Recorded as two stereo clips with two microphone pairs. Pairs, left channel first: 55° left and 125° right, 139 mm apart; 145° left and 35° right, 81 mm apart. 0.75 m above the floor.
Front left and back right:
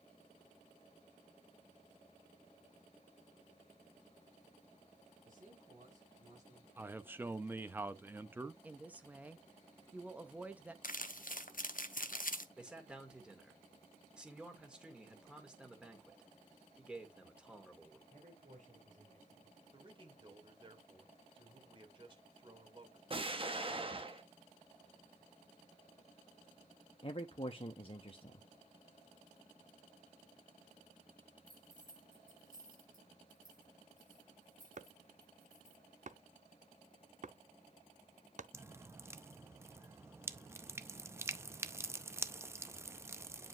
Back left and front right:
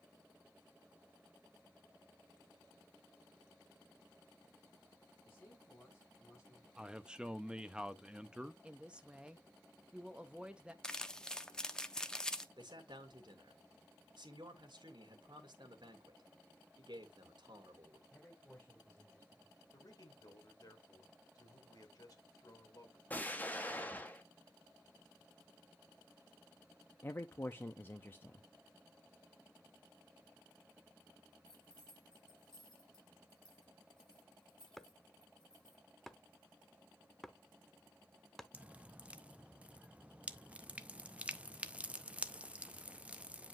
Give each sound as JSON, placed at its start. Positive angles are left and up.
{"t": 5.2, "sound": "a man speaking", "azimuth_deg": -150, "distance_m": 6.5}
{"t": 6.8, "sound": "a man speaking", "azimuth_deg": -95, "distance_m": 0.6}
{"t": 8.6, "sound": "a woman speaking", "azimuth_deg": -85, "distance_m": 0.6}
{"t": 10.8, "sound": "crumpling", "azimuth_deg": 65, "distance_m": 0.7}
{"t": 12.6, "sound": "a man speaking", "azimuth_deg": -45, "distance_m": 2.0}
{"t": 18.1, "sound": "a man speaking", "azimuth_deg": -145, "distance_m": 3.0}
{"t": 19.7, "sound": "a man speaking", "azimuth_deg": -175, "distance_m": 2.5}
{"t": 23.1, "sound": "an explosion", "azimuth_deg": -155, "distance_m": 1.2}
{"t": 27.0, "sound": "a man speaking", "azimuth_deg": 90, "distance_m": 0.6}
{"t": 31.5, "sound": "keys jangling", "azimuth_deg": -130, "distance_m": 4.5}
{"t": 34.8, "sound": "chopping", "azimuth_deg": -130, "distance_m": 0.5}
{"t": 38.5, "sound": "dripping", "azimuth_deg": -90, "distance_m": 0.6}